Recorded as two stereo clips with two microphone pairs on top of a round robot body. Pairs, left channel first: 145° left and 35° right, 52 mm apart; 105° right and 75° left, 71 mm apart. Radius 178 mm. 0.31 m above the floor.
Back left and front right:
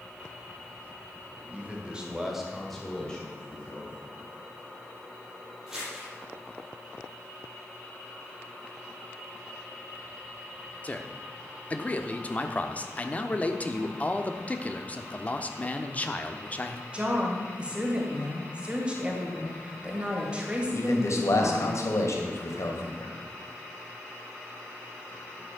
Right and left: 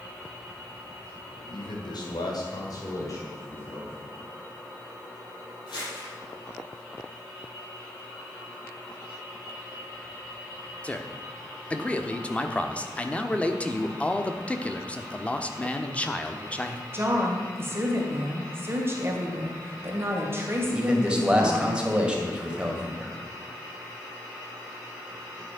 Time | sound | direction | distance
1.4 | a man speaking | 95° right | 2.5 m
5.7 | crumpling | 120° right | 6.5 m
10.8 | a man speaking | straight behind | 1.3 m
16.9 | a woman speaking | 30° left | 2.5 m
20.6 | a man speaking | 145° left | 2.5 m